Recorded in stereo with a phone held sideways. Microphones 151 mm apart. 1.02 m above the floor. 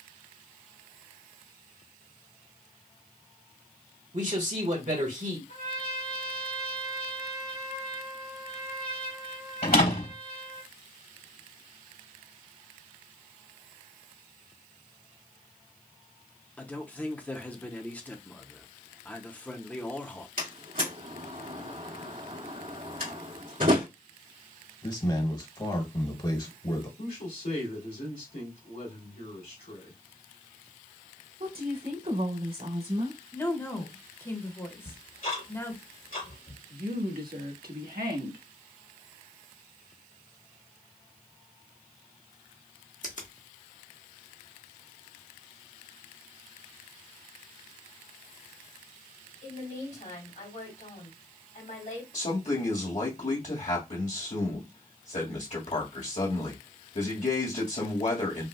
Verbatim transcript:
We shall see what better heat I don't think there has been any stepmother, either friendly or hot. This man was far from the place where the... Who shall say that his instinct led him here astray? What do you think of all this, Ozma? No, no, came the voice. Now... You deserve to be hanged. In the meantime, I worked on, and my late... Something is likely to happen soon, said Mister Parker suddenly, as he gazed at some weather in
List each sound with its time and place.
4.1 s a man speaking: 60° right (ahead or behind), 1.6 m
5.5 s a trumpet: 60° left (ahead or behind), 2.5 m
9.6 s a door slam: 85° left, 2.5 m
16.6 s a man speaking: 10° left (ahead or behind), 0.7 m
20.4 s a door slam: 70° right (ahead or behind), 1.9 m
24.8 s a man speaking: 30° left (ahead or behind), 1.4 m
27.0 s a man speaking: 70° left (ahead or behind), 2.5 m
31.4 s a woman speaking: 85° right, 2 m
33.3 s a woman speaking: 15° left (ahead or behind), 1.2 m
34.9 s ticking: 70° left (ahead or behind), 2.5 m
36.7 s a woman speaking: 80° right, 1.2 m
43.0 s a finger snap: 55° left (ahead or behind), 1.0 m
49.4 s a woman speaking: 70° left (ahead or behind), 2.5 m
52.1 s a man speaking: 55° left (ahead or behind), 1.4 m